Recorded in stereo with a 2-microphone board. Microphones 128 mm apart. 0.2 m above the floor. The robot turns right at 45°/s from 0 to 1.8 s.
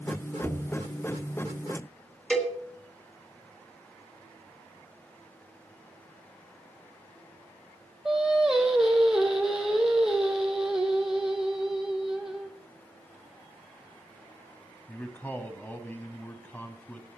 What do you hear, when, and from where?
0.4 s knocking: 45° right (ahead or behind), 3.5 m; by 0.8 s 60° right (ahead or behind), 3.5 m
2.3 s a cowbell: 5° left (ahead or behind), 1.4 m
8.1 s singing: 5° right (ahead or behind), 1.5 m
14.9 s a man speaking: 15° left (ahead or behind), 1.0 m